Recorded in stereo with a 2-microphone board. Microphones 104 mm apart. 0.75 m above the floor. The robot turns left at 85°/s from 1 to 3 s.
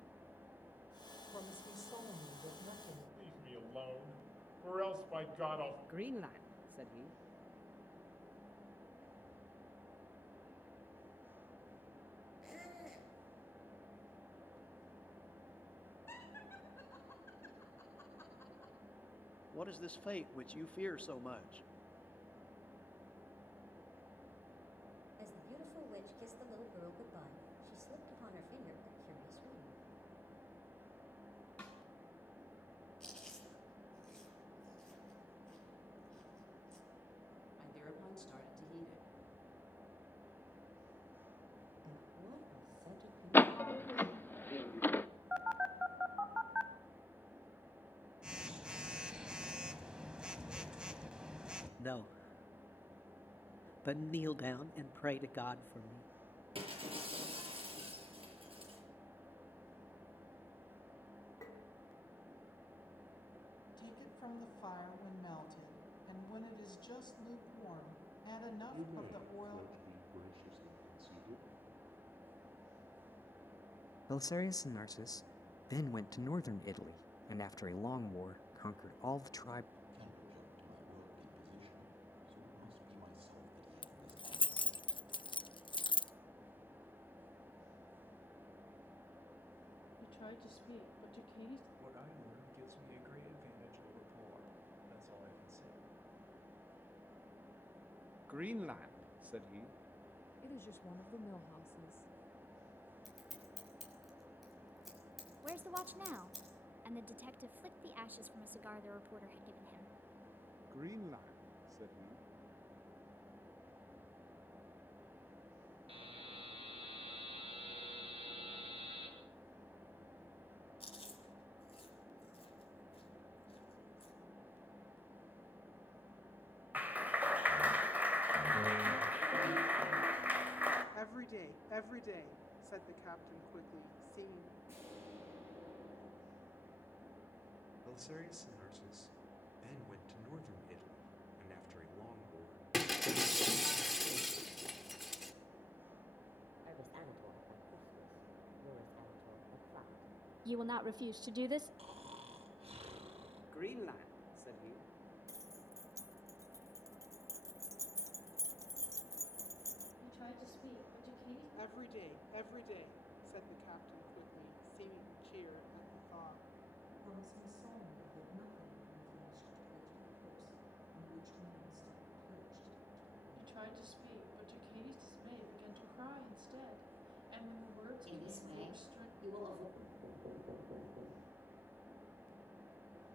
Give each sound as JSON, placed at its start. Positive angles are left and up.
{"t": 1.3, "sound": "a woman speaking", "azimuth_deg": 40, "distance_m": 3.0}
{"t": 3.2, "sound": "a man speaking", "side_deg": -5, "distance_m": 3.5}
{"t": 5.9, "sound": "a man speaking", "side_deg": -15, "distance_m": 0.7}
{"t": 12.4, "sound": "a squeak", "side_deg": -5, "distance_m": 6.0}
{"t": 16.1, "sound": "laughter", "side_deg": 25, "distance_m": 4.0}
{"t": 19.5, "sound": "a man speaking", "side_deg": 15, "distance_m": 1.0}
{"t": 25.2, "sound": "a woman speaking", "side_deg": -25, "distance_m": 4.5}
{"t": 31.6, "sound": "a snare drum", "side_deg": 15, "distance_m": 8.5}
{"t": 33.0, "sound": "chewing", "side_deg": 10, "distance_m": 7.0}
{"t": 37.6, "sound": "a woman speaking", "side_deg": 5, "distance_m": 6.5}
{"t": 41.8, "sound": "a woman speaking", "side_deg": -45, "distance_m": 2.5}
{"t": 43.3, "sound": "a door slam", "side_deg": 20, "distance_m": 0.6}
{"t": 45.3, "sound": "a phone buzzing", "side_deg": -5, "distance_m": 1.7}
{"t": 51.8, "sound": "a man speaking", "side_deg": 20, "distance_m": 0.7}
{"t": 56.5, "sound": "breaking glass", "side_deg": -60, "distance_m": 7.0}
{"t": 61.4, "sound": "tapping", "side_deg": 30, "distance_m": 4.5}
{"t": 63.8, "sound": "a woman speaking", "side_deg": 45, "distance_m": 4.5}
{"t": 68.7, "sound": "a man speaking", "side_deg": -60, "distance_m": 1.9}
{"t": 74.1, "sound": "a man speaking", "side_deg": 35, "distance_m": 0.5}
{"t": 79.7, "sound": "a man speaking", "side_deg": -70, "distance_m": 6.0}
{"t": 83.8, "sound": "keys jangling", "side_deg": 50, "distance_m": 0.6}
{"t": 90.0, "sound": "a woman speaking", "side_deg": 55, "distance_m": 1.8}
{"t": 91.8, "sound": "a man speaking", "side_deg": -25, "distance_m": 3.5}
{"t": 98.3, "sound": "a man speaking", "side_deg": -15, "distance_m": 1.1}
{"t": 100.4, "sound": "a woman speaking", "side_deg": 20, "distance_m": 0.6}
{"t": 103.0, "sound": "scissors", "side_deg": 0, "distance_m": 6.0}
{"t": 105.4, "sound": "a woman speaking", "side_deg": -20, "distance_m": 0.7}
{"t": 110.7, "sound": "a man speaking", "side_deg": -35, "distance_m": 0.5}
{"t": 115.9, "sound": "a buzzer", "side_deg": -65, "distance_m": 7.0}
{"t": 120.8, "sound": "chewing", "side_deg": 65, "distance_m": 3.5}
{"t": 126.7, "sound": "a clap", "side_deg": -15, "distance_m": 3.0}
{"t": 130.9, "sound": "a woman speaking", "side_deg": 30, "distance_m": 1.6}
{"t": 134.7, "sound": "an explosion", "side_deg": -25, "distance_m": 8.0}
{"t": 137.8, "sound": "a man speaking", "side_deg": 0, "distance_m": 3.0}
{"t": 142.7, "sound": "breaking glass", "side_deg": -5, "distance_m": 1.9}
{"t": 146.7, "sound": "a woman speaking", "side_deg": -70, "distance_m": 2.5}
{"t": 150.4, "sound": "a woman speaking", "side_deg": -40, "distance_m": 0.8}
{"t": 151.8, "sound": "snoring", "side_deg": -75, "distance_m": 3.0}
{"t": 153.5, "sound": "a man speaking", "side_deg": 20, "distance_m": 2.0}
{"t": 155.3, "sound": "keys jangling", "side_deg": -30, "distance_m": 1.1}
{"t": 160.0, "sound": "a woman speaking", "side_deg": 30, "distance_m": 5.0}
{"t": 161.6, "sound": "a woman speaking", "side_deg": 65, "distance_m": 1.6}
{"t": 167.0, "sound": "a woman speaking", "side_deg": -35, "distance_m": 9.5}
{"t": 173.4, "sound": "a woman speaking", "side_deg": -45, "distance_m": 6.0}
{"t": 178.1, "sound": "a woman speaking", "side_deg": -80, "distance_m": 8.5}
{"t": 179.8, "sound": "knocking", "side_deg": -70, "distance_m": 3.5}